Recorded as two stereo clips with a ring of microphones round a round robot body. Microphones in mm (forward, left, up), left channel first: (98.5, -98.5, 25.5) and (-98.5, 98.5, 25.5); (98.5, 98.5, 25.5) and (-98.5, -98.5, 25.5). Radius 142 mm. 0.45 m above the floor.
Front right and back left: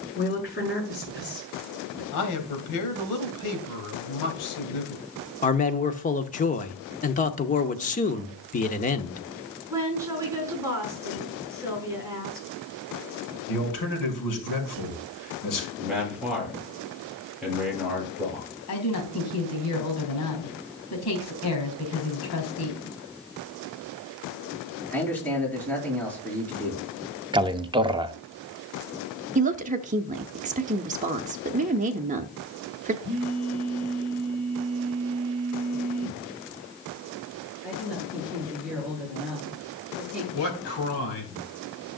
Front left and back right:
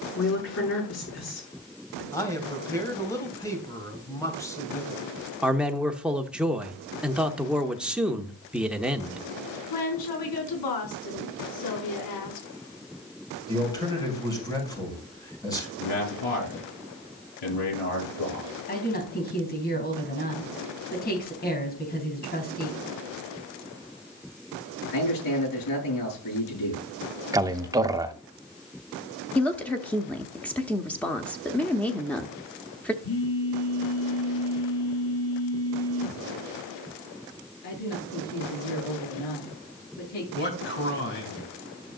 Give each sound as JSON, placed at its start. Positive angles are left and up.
{"t": 0.1, "sound": "a woman speaking", "azimuth_deg": 15, "distance_m": 6.0}
{"t": 2.1, "sound": "a man speaking", "azimuth_deg": -35, "distance_m": 2.5}
{"t": 5.4, "sound": "a man speaking", "azimuth_deg": -50, "distance_m": 0.9}
{"t": 9.7, "sound": "a woman speaking", "azimuth_deg": 55, "distance_m": 4.5}
{"t": 13.5, "sound": "a man speaking", "azimuth_deg": -30, "distance_m": 5.0}
{"t": 15.8, "sound": "a man speaking", "azimuth_deg": 50, "distance_m": 8.0}
{"t": 18.7, "sound": "a woman speaking", "azimuth_deg": -10, "distance_m": 4.0}
{"t": 24.9, "sound": "a man speaking", "azimuth_deg": 40, "distance_m": 8.5}
{"t": 27.3, "sound": "a man speaking", "azimuth_deg": 170, "distance_m": 0.7}
{"t": 29.4, "sound": "a woman speaking", "azimuth_deg": 125, "distance_m": 0.8}
{"t": 33.0, "sound": "a phone buzzing", "azimuth_deg": 40, "distance_m": 3.5}
{"t": 37.6, "sound": "a woman speaking", "azimuth_deg": 50, "distance_m": 7.0}
{"t": 40.3, "sound": "a man speaking", "azimuth_deg": -5, "distance_m": 4.0}